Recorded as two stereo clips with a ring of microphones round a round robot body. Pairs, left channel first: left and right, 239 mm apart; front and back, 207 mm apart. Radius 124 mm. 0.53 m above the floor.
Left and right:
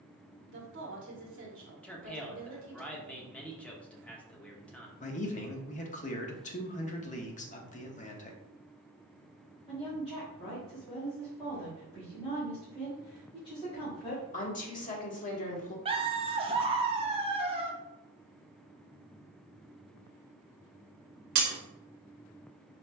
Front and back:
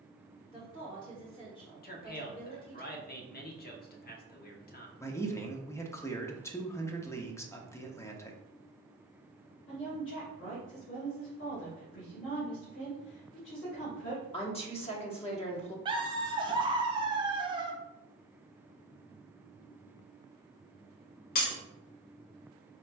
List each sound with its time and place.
0.5 s a woman speaking: 65° right, 1.5 m
1.8 s a man speaking: 10° left, 0.8 m
5.0 s a man speaking: 65° left, 0.7 m
9.7 s a woman speaking: 20° left, 1.8 m
14.3 s a woman speaking: 50° left, 1.2 m
15.8 s laughter: 135° right, 0.7 m
21.4 s breaking glass: 45° right, 0.6 m